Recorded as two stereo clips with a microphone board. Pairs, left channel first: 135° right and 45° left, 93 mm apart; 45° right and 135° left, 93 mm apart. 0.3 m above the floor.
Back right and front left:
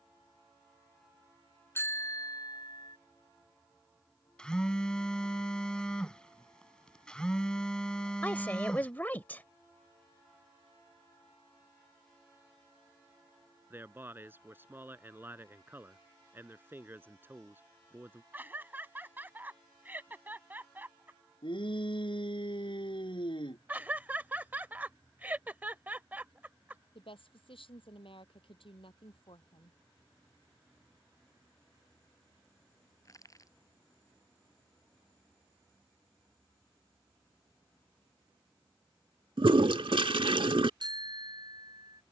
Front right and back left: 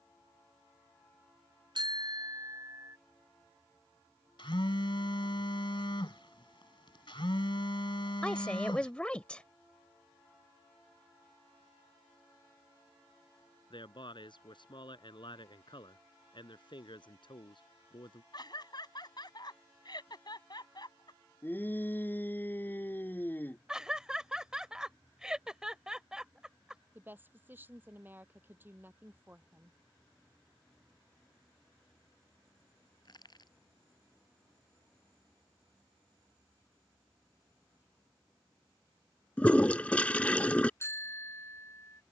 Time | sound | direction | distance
1.8 | a bicycle bell | 160° left | ?
4.4 | a phone buzzing | 55° right | ?
8.2 | a woman speaking | 105° right | ?
13.7 | a man speaking | 20° right | ?
18.3 | laughter | 20° right | ?
21.4 | a shout | 115° right | ?
23.7 | laughter | 70° left | ?
26.9 | a woman speaking | 155° right | ?
33.0 | crushing | 85° right | ?
39.4 | a toilet flushing | 30° left | ?
40.8 | a bicycle bell | 15° left | ?